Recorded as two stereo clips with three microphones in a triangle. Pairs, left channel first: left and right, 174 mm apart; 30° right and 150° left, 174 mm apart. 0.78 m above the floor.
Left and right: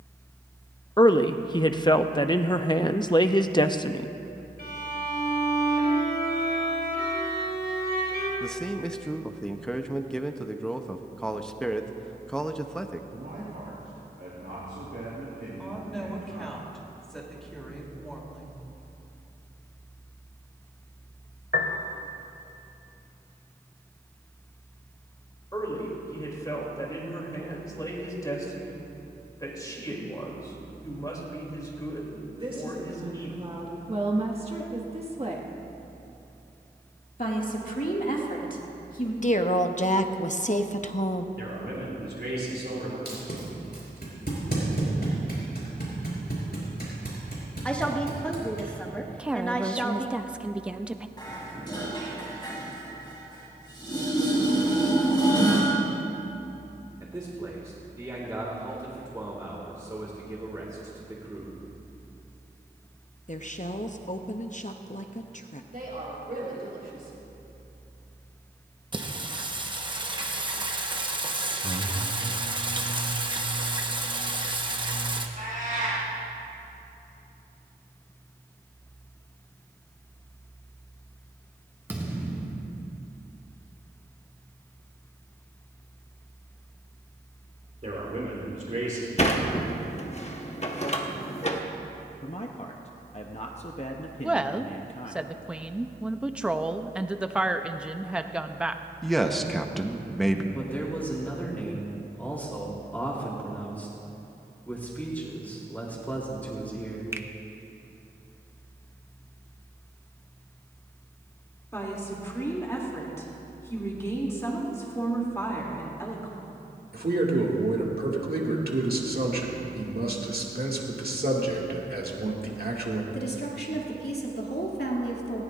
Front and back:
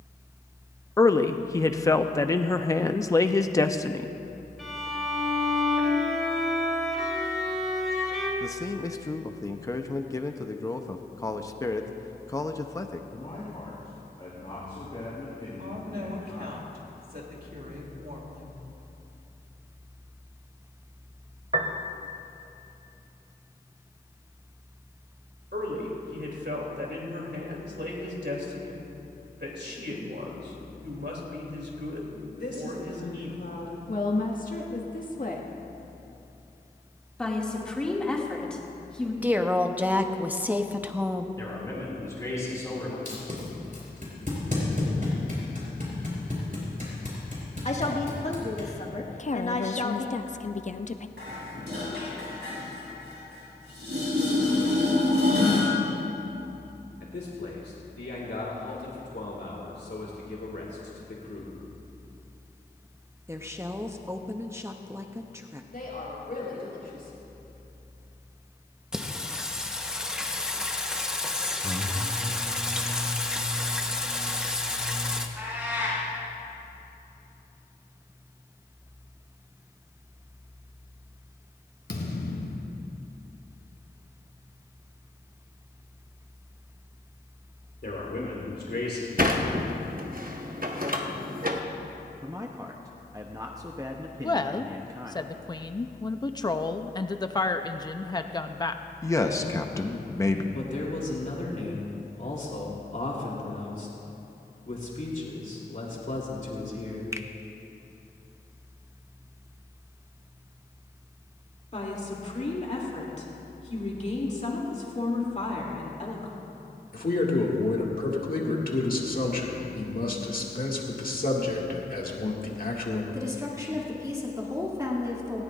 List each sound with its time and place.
1.0 s a man speaking: 35° left, 0.5 m
4.6 s a violin: 60° left, 2.5 m
8.4 s a man speaking: 10° left, 0.6 m
13.1 s a man speaking: 85° right, 2.5 m
15.6 s a woman speaking: 175° left, 3 m
21.5 s a piano: 105° left, 1.1 m
25.5 s a man speaking: 160° left, 3 m
32.4 s a woman speaking: 30° right, 3.5 m
33.9 s a woman speaking: 45° right, 1.5 m
37.2 s a woman speaking: 55° left, 2 m
39.2 s a woman speaking: 75° left, 0.7 m
41.4 s a man speaking: 100° right, 4.5 m
43.0 s tape being pulled: 110° left, 4.5 m
47.6 s a woman speaking: 10° left, 1.6 m
49.2 s a woman speaking: 5° right, 0.5 m
51.2 s dishes clattering: 155° left, 4 m
57.0 s a man speaking: 20° right, 2 m
63.3 s a woman speaking: 85° left, 0.6 m
65.7 s a woman speaking: 60° right, 5 m
68.9 s singing: 125° right, 1.0 m
75.4 s a cat meowing: 130° right, 4.5 m
81.9 s a thud: 10° right, 2 m
87.8 s a man speaking: 45° right, 3 m
89.2 s a sliding door: 130° left, 1.0 m
92.2 s a man speaking: 95° left, 0.7 m
94.2 s a woman speaking: 15° right, 0.5 m
99.0 s a man speaking: 5° left, 0.8 m
100.5 s a man speaking: 10° left, 3 m
107.1 s a finger snap: 150° right, 0.6 m
111.7 s a woman speaking: 15° left, 2.5 m
116.9 s a man speaking: 65° right, 2 m
123.1 s a woman speaking: 80° left, 2.5 m